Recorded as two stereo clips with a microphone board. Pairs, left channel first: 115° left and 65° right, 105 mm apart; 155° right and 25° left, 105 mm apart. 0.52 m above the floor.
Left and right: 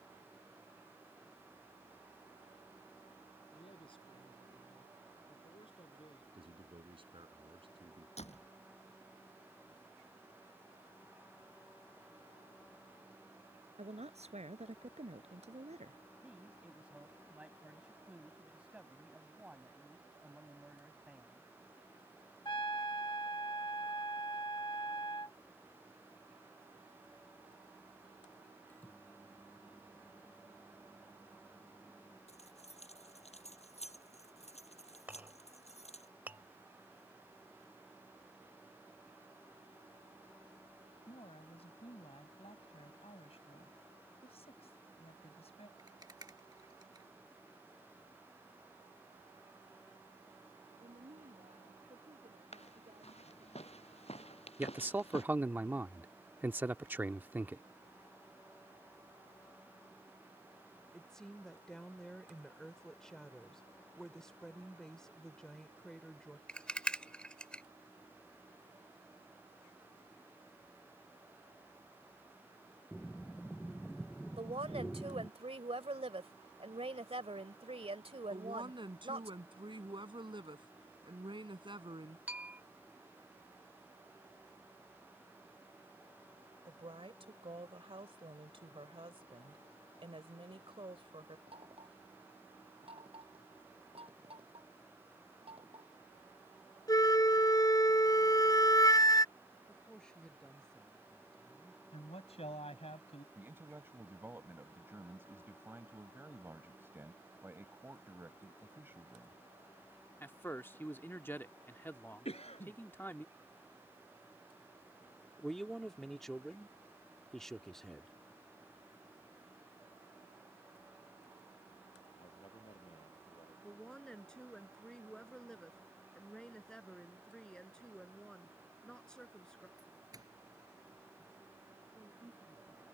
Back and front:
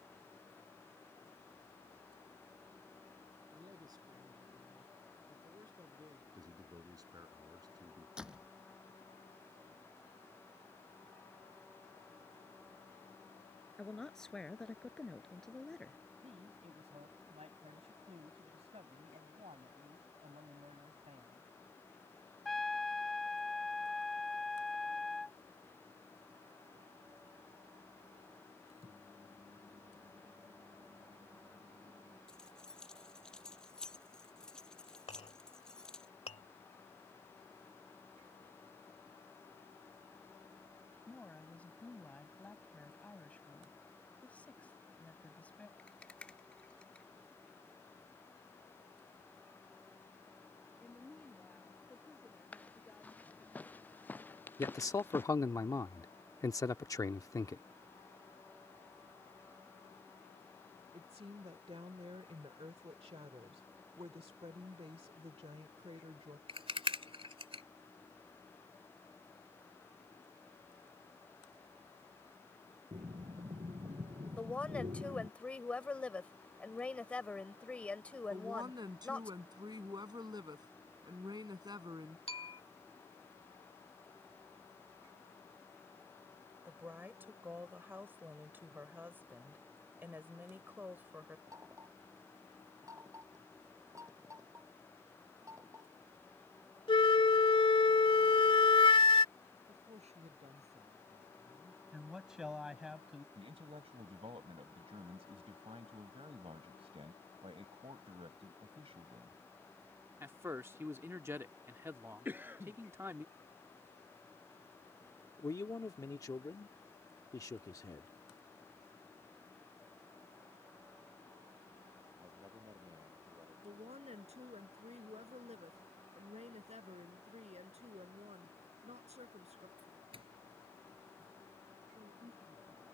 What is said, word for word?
I like the spare, but the worst of this. Does he devote his spare hours to the... I will not swear that I put the note into the letter. These, it was hoped, might furnish a clue to the discovery of one, at least, among the murderer's family. Nora was a blue-eyed, black-haired Irish girl, the sixth after the spectre. Yet the sulphur hung in my mind and set up a train of thinking. It seemed that down there in the earthlit shadows, where the spreading base of the giant crater joined. The one and two and three whoever liveth, and reigneth ever in three and two and the one. The one and two Not and three whoever liveth, and reigneth ever in... The bride took all the house linen to her husband, and as many clothes for her... Of course she had done so. And what shall I have to... The intellectual development of the Germans is defined to a very large extent by a court-directed officialdom. At first, he was energetic and headlong, taking time... Were you one of many children? He shook his head. I've never met a man who had a... The one and two and three whoever liveth, and reigneth ever in three and two and one, not circumscribed.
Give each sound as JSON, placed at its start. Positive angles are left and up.
{"t": 3.5, "sound": "a man speaking", "azimuth_deg": 75}
{"t": 6.3, "sound": "a man speaking", "azimuth_deg": -30}
{"t": 8.2, "sound": "a door slam", "azimuth_deg": 105}
{"t": 13.8, "sound": "a woman speaking", "azimuth_deg": -70}
{"t": 16.2, "sound": "a man speaking", "azimuth_deg": 10}
{"t": 22.4, "sound": "a trumpet", "azimuth_deg": 115}
{"t": 28.7, "sound": "a microwave", "azimuth_deg": 40}
{"t": 32.3, "sound": "keys jangling", "azimuth_deg": 120}
{"t": 35.1, "sound": "a clink", "azimuth_deg": -140}
{"t": 41.1, "sound": "a woman speaking", "azimuth_deg": 125}
{"t": 45.8, "sound": "a rattle", "azimuth_deg": -85}
{"t": 50.8, "sound": "a woman speaking", "azimuth_deg": -75}
{"t": 52.5, "sound": "footsteps", "azimuth_deg": 125}
{"t": 54.6, "sound": "a man speaking", "azimuth_deg": -125}
{"t": 60.9, "sound": "a woman speaking", "azimuth_deg": 30}
{"t": 66.5, "sound": "a rattle", "azimuth_deg": 35}
{"t": 72.9, "sound": "breathing", "azimuth_deg": 30}
{"t": 74.4, "sound": "a woman speaking", "azimuth_deg": -80}
{"t": 78.3, "sound": "a woman speaking", "azimuth_deg": -25}
{"t": 82.3, "sound": "a bell", "azimuth_deg": -140}
{"t": 86.7, "sound": "a woman speaking", "azimuth_deg": -45}
{"t": 91.5, "sound": "knocking", "azimuth_deg": -40}
{"t": 96.9, "sound": "a flute", "azimuth_deg": 165}
{"t": 99.7, "sound": "a woman speaking", "azimuth_deg": 30}
{"t": 101.9, "sound": "a man speaking", "azimuth_deg": 105}
{"t": 103.3, "sound": "a man speaking", "azimuth_deg": 0}
{"t": 110.2, "sound": "a man speaking", "azimuth_deg": 65}
{"t": 112.2, "sound": "a cough", "azimuth_deg": 95}
{"t": 115.4, "sound": "a man speaking", "azimuth_deg": -165}
{"t": 122.2, "sound": "a man speaking", "azimuth_deg": 80}
{"t": 123.6, "sound": "a woman speaking", "azimuth_deg": 30}
{"t": 129.8, "sound": "a doorbell", "azimuth_deg": -15}
{"t": 131.9, "sound": "a woman speaking", "azimuth_deg": 10}